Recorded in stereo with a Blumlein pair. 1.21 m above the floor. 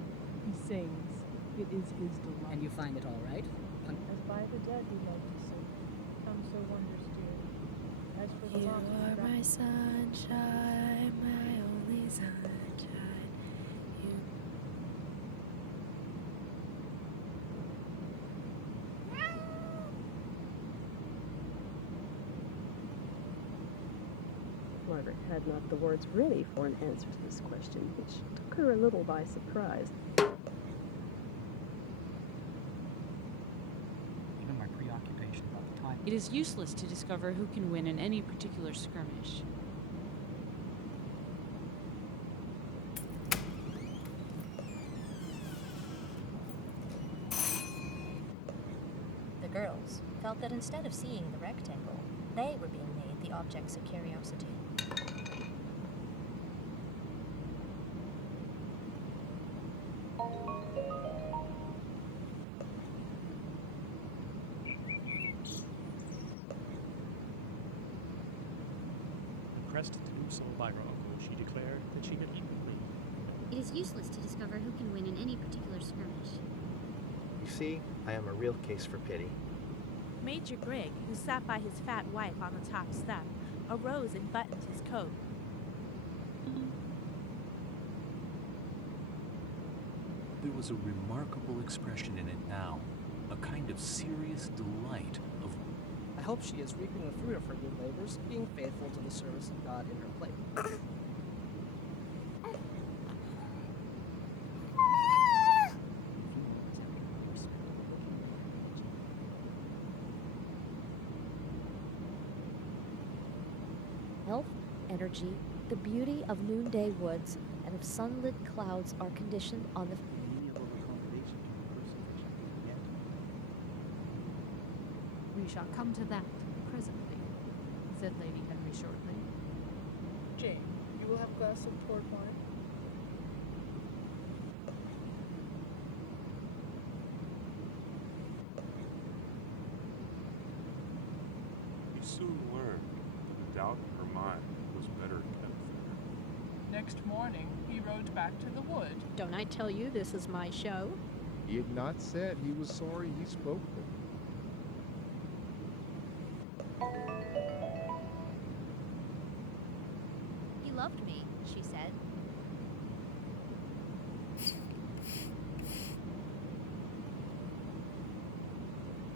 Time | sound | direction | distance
0.5 | a woman speaking | 5° right | ?
2.5 | a man speaking | 25° left | ?
4.1 | a woman speaking | 60° right | ?
8.3 | singing | 65° right | ?
19.0 | a cat meowing | 40° right | ?
24.9 | a woman speaking | 50° left | ?
30.2 | a snare drum | 20° left | ?
34.4 | a man speaking | 50° right | ?
36.1 | a woman speaking | 30° right | ?
43.0 | a doorbell | 25° left | ?
49.4 | a woman speaking | 5° right | ?
54.8 | dishes clattering | 15° left | ?
60.2 | a ringtone | 25° right | ?
64.7 | a bird | 70° left | ?
69.5 | a man speaking | 65° right | ?
73.5 | a woman speaking | 30° right | ?
77.4 | a man speaking | 20° left | ?
80.2 | a woman speaking | 35° left | ?
86.5 | a ringtone | 45° right | ?
90.4 | a man speaking | 10° right | ?
96.2 | a man speaking | 20° left | ?
100.6 | a baby crying | 30° left | ?
106.2 | a man speaking | 65° left | ?
114.3 | a woman speaking | 15° right | ?
120.1 | a man speaking | 55° right | ?
125.3 | a woman speaking | 40° left | ?
130.4 | a woman speaking | 65° left | ?
141.9 | a man speaking | 55° right | ?
146.7 | a woman speaking | 50° left | ?
149.2 | a woman speaking | 10° left | ?
151.5 | a man speaking | 20° left | ?
156.8 | a ringtone | 30° right | ?
160.6 | a woman speaking | 55° right | ?
164.4 | a splash | 65° left | ?